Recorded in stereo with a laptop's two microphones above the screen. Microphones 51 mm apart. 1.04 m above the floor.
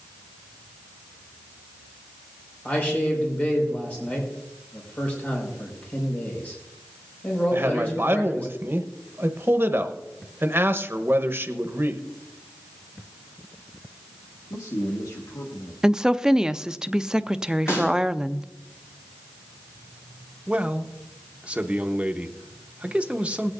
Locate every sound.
2.6 s a man speaking: 30° left (ahead or behind), 5.5 m
7.5 s a man speaking: 45° right (ahead or behind), 0.9 m
14.5 s a man speaking: 80° left, 1.7 m
15.8 s a woman speaking: 15° right (ahead or behind), 0.6 m
17.7 s a snare drum: 60° left (ahead or behind), 4.5 m
20.5 s a man speaking: 25° right (ahead or behind), 0.9 m